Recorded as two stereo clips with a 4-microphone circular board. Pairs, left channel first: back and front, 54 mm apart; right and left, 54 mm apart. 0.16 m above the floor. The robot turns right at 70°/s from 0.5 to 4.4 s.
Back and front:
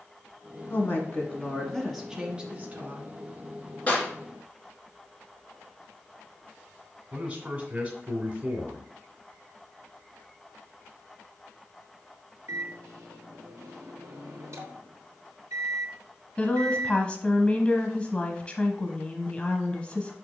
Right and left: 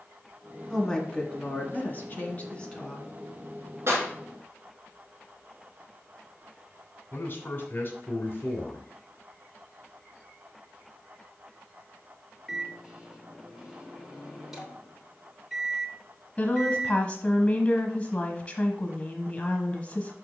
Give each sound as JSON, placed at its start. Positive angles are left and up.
{"t": 0.7, "sound": "a woman speaking", "azimuth_deg": -175, "distance_m": 1.5}
{"t": 3.9, "sound": "a clap", "azimuth_deg": 110, "distance_m": 3.5}
{"t": 7.1, "sound": "a man speaking", "azimuth_deg": -45, "distance_m": 2.0}
{"t": 12.5, "sound": "a microwave", "azimuth_deg": 10, "distance_m": 2.5}
{"t": 16.4, "sound": "a woman speaking", "azimuth_deg": -130, "distance_m": 1.1}